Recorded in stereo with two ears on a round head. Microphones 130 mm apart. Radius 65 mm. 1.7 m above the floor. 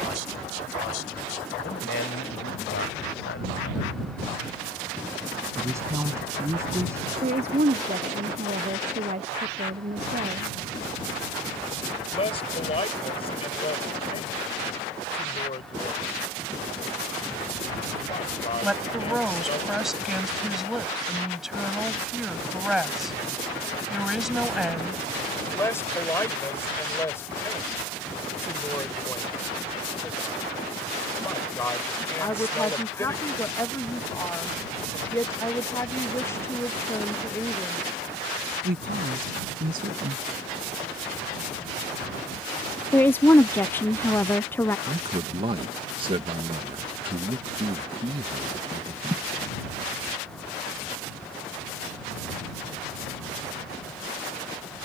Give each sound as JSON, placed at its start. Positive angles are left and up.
{"t": 1.6, "sound": "a man speaking", "side_deg": 80}
{"t": 5.6, "sound": "a man speaking", "side_deg": -20}
{"t": 7.2, "sound": "a woman speaking", "side_deg": -45}
{"t": 12.1, "sound": "a man speaking", "side_deg": 40}
{"t": 18.6, "sound": "a woman speaking", "side_deg": -5}
{"t": 25.5, "sound": "a man speaking", "side_deg": 15}
{"t": 32.2, "sound": "a woman speaking", "side_deg": 20}
{"t": 38.6, "sound": "a woman speaking", "side_deg": -60}
{"t": 42.9, "sound": "a woman speaking", "side_deg": 15}
{"t": 44.9, "sound": "a man speaking", "side_deg": -35}
{"t": 49.0, "sound": "a thud", "side_deg": -20}